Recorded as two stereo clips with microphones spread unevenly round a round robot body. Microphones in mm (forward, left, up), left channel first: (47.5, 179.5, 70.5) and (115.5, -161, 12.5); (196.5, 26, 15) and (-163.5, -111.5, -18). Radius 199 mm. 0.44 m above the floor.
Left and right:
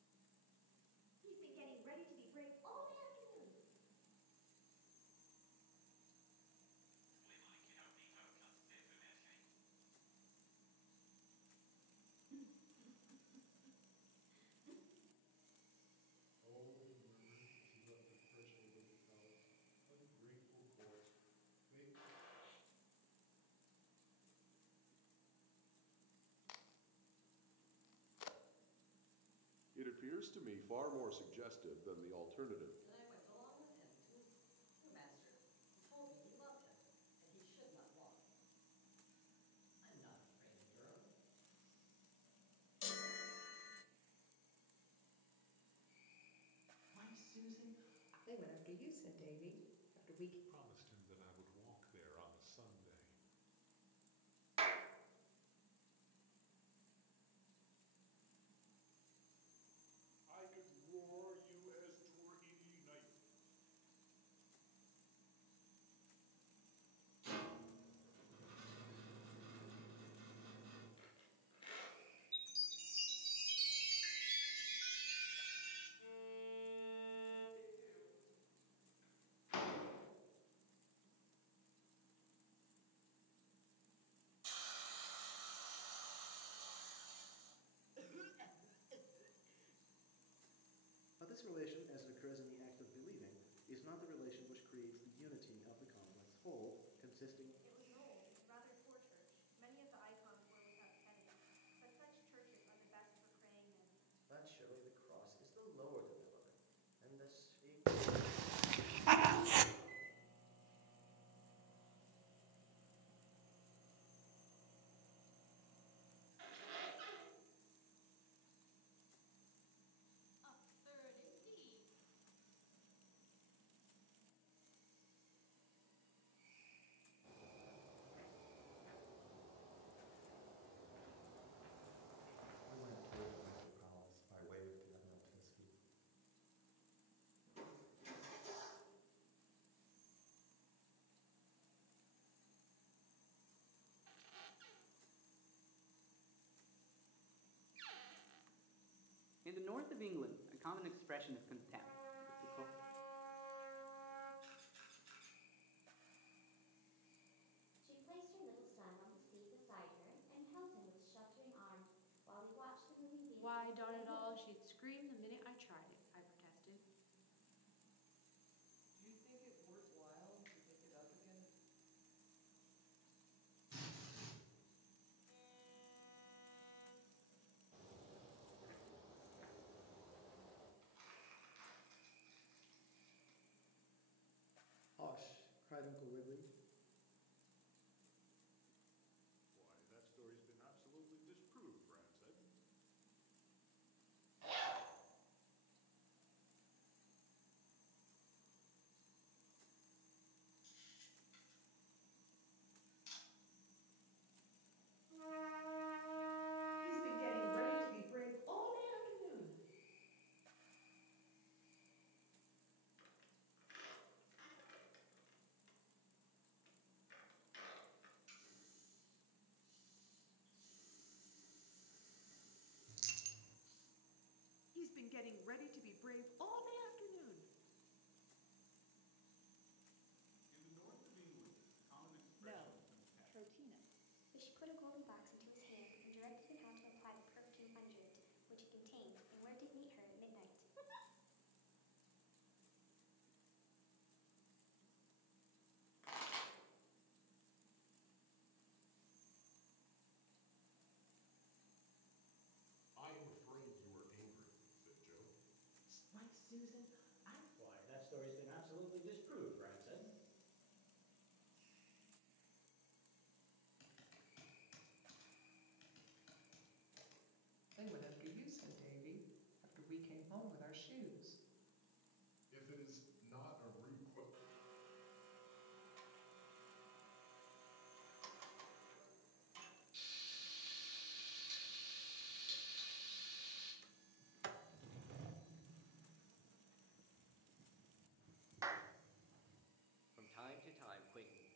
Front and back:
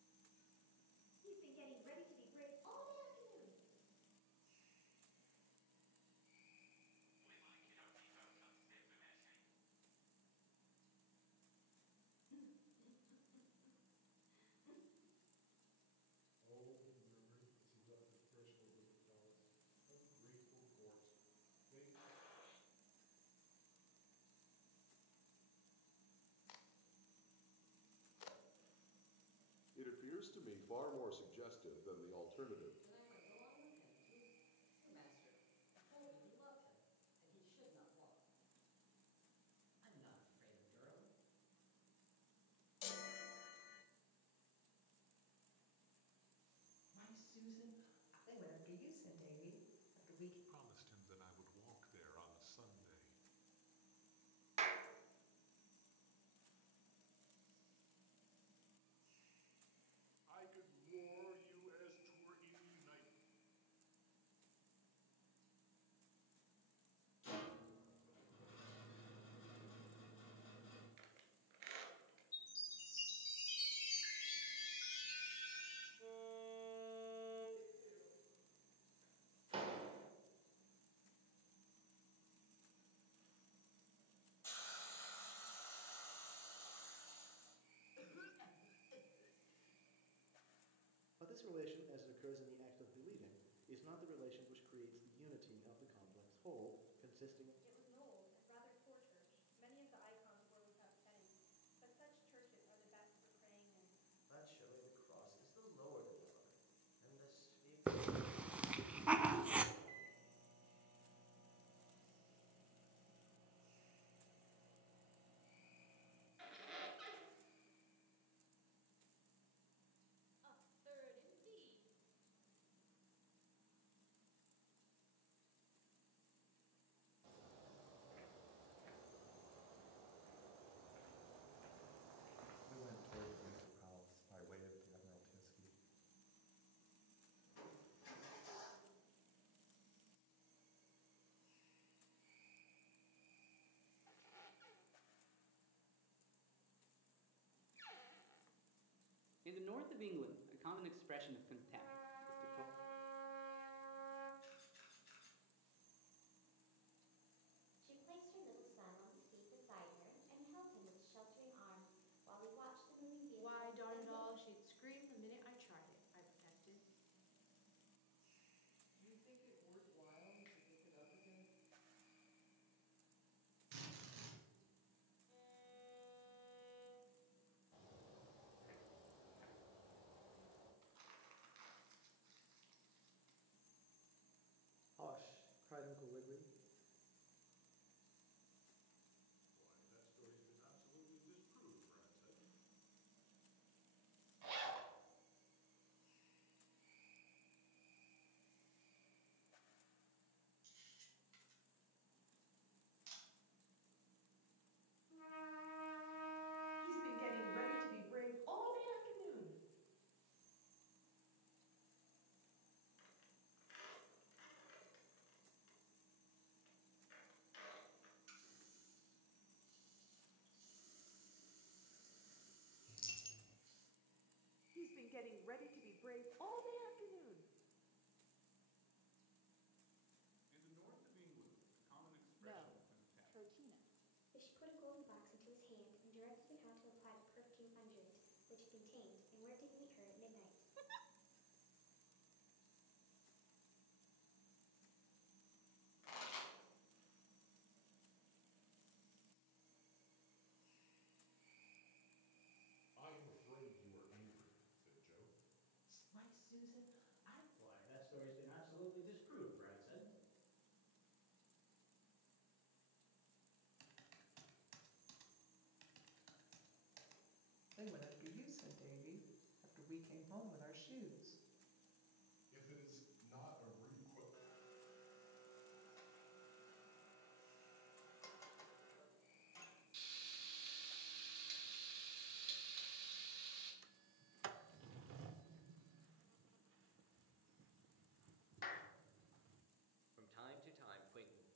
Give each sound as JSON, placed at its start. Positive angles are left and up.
{"t": 1.2, "sound": "a woman speaking", "azimuth_deg": -30, "distance_m": 4.5}
{"t": 7.2, "sound": "whispering", "azimuth_deg": -75, "distance_m": 3.0}
{"t": 12.3, "sound": "a giggle", "azimuth_deg": -20, "distance_m": 2.5}
{"t": 16.4, "sound": "a man speaking", "azimuth_deg": -35, "distance_m": 3.0}
{"t": 21.9, "sound": "a gunshot", "azimuth_deg": 45, "distance_m": 3.0}
{"t": 26.5, "sound": "a crack", "azimuth_deg": 60, "distance_m": 0.6}
{"t": 29.8, "sound": "a man speaking", "azimuth_deg": -50, "distance_m": 0.9}
{"t": 32.8, "sound": "a man speaking", "azimuth_deg": 75, "distance_m": 3.0}
{"t": 39.8, "sound": "a man speaking", "azimuth_deg": 150, "distance_m": 4.0}
{"t": 42.8, "sound": "a chime", "azimuth_deg": 45, "distance_m": 0.6}
{"t": 46.9, "sound": "a woman speaking", "azimuth_deg": -45, "distance_m": 4.0}
{"t": 48.3, "sound": "a woman speaking", "azimuth_deg": 30, "distance_m": 2.0}
{"t": 50.5, "sound": "a man speaking", "azimuth_deg": -135, "distance_m": 1.1}
{"t": 54.6, "sound": "a clap", "azimuth_deg": -115, "distance_m": 0.8}
{"t": 60.3, "sound": "a man speaking", "azimuth_deg": -130, "distance_m": 1.4}
{"t": 67.2, "sound": "a rattle", "azimuth_deg": -35, "distance_m": 5.0}
{"t": 71.0, "sound": "a squeak", "azimuth_deg": 180, "distance_m": 1.9}
{"t": 72.3, "sound": "a chime", "azimuth_deg": -20, "distance_m": 4.5}
{"t": 76.0, "sound": "a violin", "azimuth_deg": 125, "distance_m": 4.0}
{"t": 77.6, "sound": "a door slam", "azimuth_deg": 135, "distance_m": 1.2}
{"t": 84.4, "sound": "a hiss", "azimuth_deg": -65, "distance_m": 2.0}
{"t": 88.0, "sound": "a cough", "azimuth_deg": -25, "distance_m": 1.4}
{"t": 91.2, "sound": "a man speaking", "azimuth_deg": 155, "distance_m": 1.0}
{"t": 97.6, "sound": "a woman speaking", "azimuth_deg": -55, "distance_m": 2.5}
{"t": 104.3, "sound": "a man speaking", "azimuth_deg": -25, "distance_m": 2.5}
{"t": 107.9, "sound": "a hiss", "azimuth_deg": -70, "distance_m": 0.6}
{"t": 109.7, "sound": "a microwave", "azimuth_deg": -120, "distance_m": 2.5}
{"t": 116.4, "sound": "a squeak", "azimuth_deg": -70, "distance_m": 2.0}
{"t": 120.4, "sound": "a woman speaking", "azimuth_deg": 140, "distance_m": 1.1}
{"t": 127.2, "sound": "footsteps", "azimuth_deg": -165, "distance_m": 4.5}
{"t": 132.7, "sound": "a man speaking", "azimuth_deg": -70, "distance_m": 2.0}
{"t": 137.5, "sound": "crushing", "azimuth_deg": -5, "distance_m": 5.0}
{"t": 144.1, "sound": "a squeak", "azimuth_deg": -65, "distance_m": 0.6}
{"t": 149.4, "sound": "a man speaking", "azimuth_deg": -130, "distance_m": 0.8}
{"t": 151.6, "sound": "a trumpet", "azimuth_deg": -145, "distance_m": 1.8}
{"t": 154.4, "sound": "a camera shutter", "azimuth_deg": -45, "distance_m": 3.0}
{"t": 157.8, "sound": "a woman speaking", "azimuth_deg": -175, "distance_m": 1.7}
{"t": 163.4, "sound": "a woman speaking", "azimuth_deg": 65, "distance_m": 1.1}
{"t": 168.9, "sound": "a woman speaking", "azimuth_deg": 5, "distance_m": 3.0}
{"t": 170.4, "sound": "a finger snap", "azimuth_deg": 30, "distance_m": 5.0}
{"t": 173.7, "sound": "a drill", "azimuth_deg": -160, "distance_m": 3.5}
{"t": 175.3, "sound": "a violin", "azimuth_deg": 115, "distance_m": 2.0}
{"t": 177.7, "sound": "footsteps", "azimuth_deg": -10, "distance_m": 3.5}
{"t": 180.8, "sound": "crumpling", "azimuth_deg": -125, "distance_m": 2.0}
{"t": 185.0, "sound": "a man speaking", "azimuth_deg": 140, "distance_m": 0.8}
{"t": 189.6, "sound": "a man speaking", "azimuth_deg": 0, "distance_m": 1.6}
{"t": 194.4, "sound": "a zipper", "azimuth_deg": -120, "distance_m": 3.5}
{"t": 200.6, "sound": "a camera shutter", "azimuth_deg": 150, "distance_m": 3.5}
{"t": 205.1, "sound": "a trumpet", "azimuth_deg": -35, "distance_m": 4.0}
{"t": 206.8, "sound": "a woman speaking", "azimuth_deg": 170, "distance_m": 3.0}
{"t": 213.0, "sound": "a squeak", "azimuth_deg": 40, "distance_m": 2.5}
{"t": 218.3, "sound": "a running tap", "azimuth_deg": -150, "distance_m": 4.0}
{"t": 222.9, "sound": "a dropped coin", "azimuth_deg": -55, "distance_m": 0.7}
{"t": 224.8, "sound": "a woman speaking", "azimuth_deg": 110, "distance_m": 0.7}
{"t": 230.5, "sound": "a man speaking", "azimuth_deg": 155, "distance_m": 2.0}
{"t": 232.4, "sound": "a woman speaking", "azimuth_deg": -100, "distance_m": 0.8}
{"t": 234.3, "sound": "a woman speaking", "azimuth_deg": 90, "distance_m": 1.4}
{"t": 240.8, "sound": "a giggle", "azimuth_deg": -170, "distance_m": 0.6}
{"t": 246.0, "sound": "a pop", "azimuth_deg": 15, "distance_m": 3.5}
{"t": 253.0, "sound": "a man speaking", "azimuth_deg": 90, "distance_m": 2.0}
{"t": 256.1, "sound": "a woman speaking", "azimuth_deg": 15, "distance_m": 4.5}
{"t": 257.6, "sound": "a man speaking", "azimuth_deg": -15, "distance_m": 2.0}
{"t": 263.8, "sound": "typing on a keyboard", "azimuth_deg": 165, "distance_m": 1.4}
{"t": 267.8, "sound": "a woman speaking", "azimuth_deg": -80, "distance_m": 2.5}
{"t": 272.5, "sound": "a man speaking", "azimuth_deg": 55, "distance_m": 3.0}
{"t": 274.3, "sound": "a blender", "azimuth_deg": -65, "distance_m": 1.5}
{"t": 279.9, "sound": "frying", "azimuth_deg": -150, "distance_m": 3.0}
{"t": 283.8, "sound": "a sliding door", "azimuth_deg": -115, "distance_m": 0.5}
{"t": 288.6, "sound": "a clap", "azimuth_deg": -30, "distance_m": 0.5}
{"t": 290.2, "sound": "a man speaking", "azimuth_deg": -145, "distance_m": 0.9}